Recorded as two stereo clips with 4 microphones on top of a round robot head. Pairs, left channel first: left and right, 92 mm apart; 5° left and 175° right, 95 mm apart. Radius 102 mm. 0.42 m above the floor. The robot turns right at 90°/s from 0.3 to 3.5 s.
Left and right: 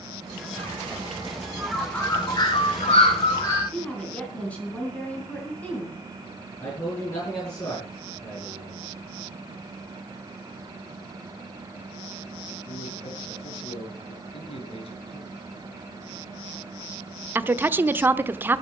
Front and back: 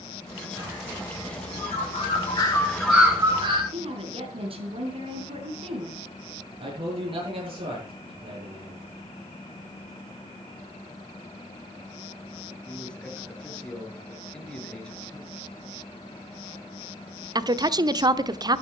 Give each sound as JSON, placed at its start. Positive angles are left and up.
{"t": 0.6, "sound": "a bird", "azimuth_deg": -115, "distance_m": 9.5}
{"t": 3.7, "sound": "a woman speaking", "azimuth_deg": 170, "distance_m": 5.0}
{"t": 6.6, "sound": "a man speaking", "azimuth_deg": 155, "distance_m": 8.5}
{"t": 12.7, "sound": "a man speaking", "azimuth_deg": 85, "distance_m": 6.5}
{"t": 17.4, "sound": "a woman speaking", "azimuth_deg": -150, "distance_m": 1.0}